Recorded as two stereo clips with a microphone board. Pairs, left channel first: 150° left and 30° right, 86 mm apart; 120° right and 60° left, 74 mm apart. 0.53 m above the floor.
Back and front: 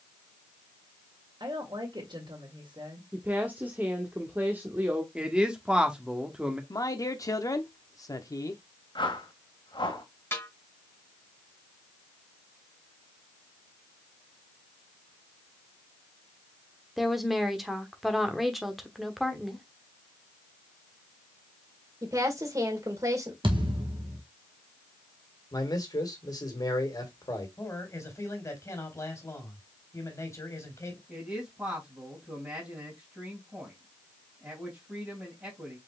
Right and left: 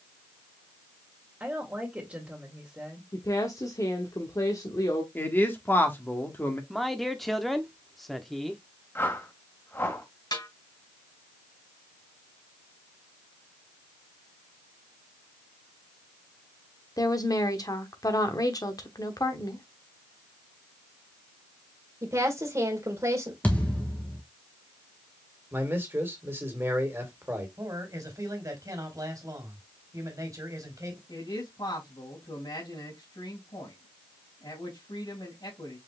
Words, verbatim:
I don't like it, gentlemen, he said. He passed his hand complacently over. It is possible to... Im- My dear children, said he. There was merry talk, but Aunt Rachel took no part in it. He passed his hand complacently. My mistress, Missus Mary F. Price. Horror is a feeling that cannot last long. Human nature isn't capable. It is possible to imagine an extreme point at which freedom and equity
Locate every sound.
1.4 s a woman speaking: 5° right, 1.9 m
3.1 s a woman speaking: 95° right, 0.9 m
5.2 s a man speaking: 100° right, 1.2 m
6.7 s a man speaking: 155° left, 0.8 m
8.9 s a whoosh: straight behind, 1.2 m
10.3 s a snare drum: 145° right, 3 m
17.0 s a woman speaking: 120° right, 1.2 m
22.0 s a woman speaking: 15° left, 1.7 m
23.4 s a thud: 50° right, 1.5 m
25.5 s a man speaking: 115° left, 2.0 m
27.6 s a man speaking: 95° left, 2.5 m
31.1 s a man speaking: 105° right, 3 m